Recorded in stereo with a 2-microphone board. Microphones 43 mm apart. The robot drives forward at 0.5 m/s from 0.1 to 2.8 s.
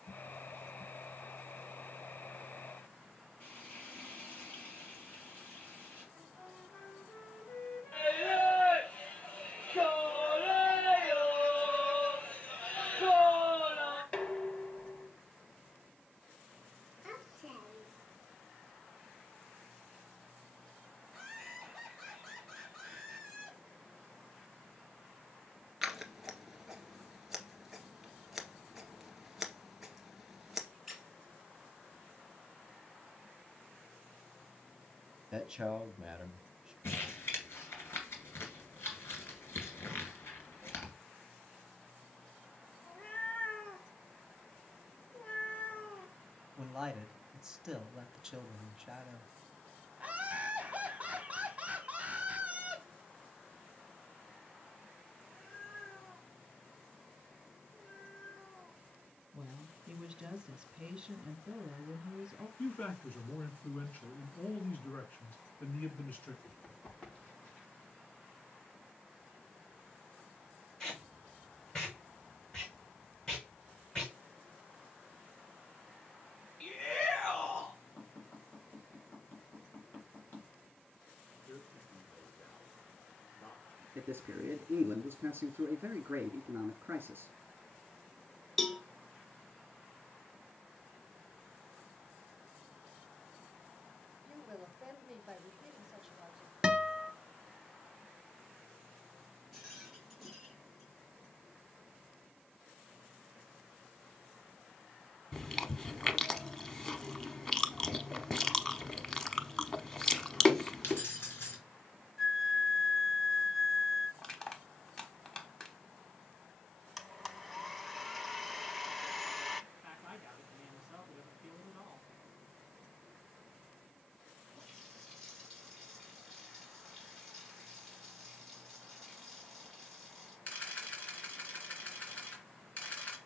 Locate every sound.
3.4 s frying: 35° left (ahead or behind), 5 m
6.2 s a flute: 50° left (ahead or behind), 4 m
7.9 s singing: 35° left (ahead or behind), 1.8 m
14.1 s dishes clattering: 25° left (ahead or behind), 1.1 m
17.0 s a child speaking: 5° right (ahead or behind), 2.5 m
21.1 s laughter: 5° left (ahead or behind), 3.5 m
25.8 s scissors: 5° right (ahead or behind), 1.5 m
30.9 s a squeak: centre (ahead or behind), 2.5 m
35.3 s a man speaking: 20° right (ahead or behind), 1.0 m
36.8 s crumpling: 70° left (ahead or behind), 2.5 m
42.9 s a cat meowing: 30° left (ahead or behind), 1.2 m
46.6 s a man speaking: 15° right (ahead or behind), 0.9 m
50.0 s laughter: 35° right (ahead or behind), 1.8 m
55.2 s a cat meowing: 15° left (ahead or behind), 1.7 m
59.3 s a woman speaking: 25° right (ahead or behind), 1.2 m
62.6 s a man speaking: 40° left (ahead or behind), 2.5 m
66.4 s running footsteps: 25° left (ahead or behind), 5 m; by 67.7 s 35° left (ahead or behind), 5 m
70.8 s tape being pulled: 20° left (ahead or behind), 5.5 m
76.6 s a shout: 20° left (ahead or behind), 5.5 m
78.0 s tapping: 50° left (ahead or behind), 3.5 m
81.5 s a man speaking: 50° left (ahead or behind), 3.5 m
84.0 s a man speaking: 60° right (ahead or behind), 2.0 m
88.6 s a cowbell: 5° left (ahead or behind), 0.8 m
94.2 s a woman speaking: 15° right (ahead or behind), 1.3 m
96.6 s a guitar: 25° right (ahead or behind), 0.7 m
99.5 s a rattle: centre (ahead or behind), 3.5 m
105.3 s chewing: 15° left (ahead or behind), 0.7 m
110.8 s keys jangling: 60° left (ahead or behind), 2.5 m
112.2 s a flute: 5° left (ahead or behind), 0.9 m
114.2 s crushing: 15° left (ahead or behind), 1.3 m
117.0 s a blender: centre (ahead or behind), 0.7 m
119.7 s a man speaking: 20° right (ahead or behind), 1.9 m
124.6 s a running tap: 15° left (ahead or behind), 4 m
130.5 s a camera shutter: 40° left (ahead or behind), 2.5 m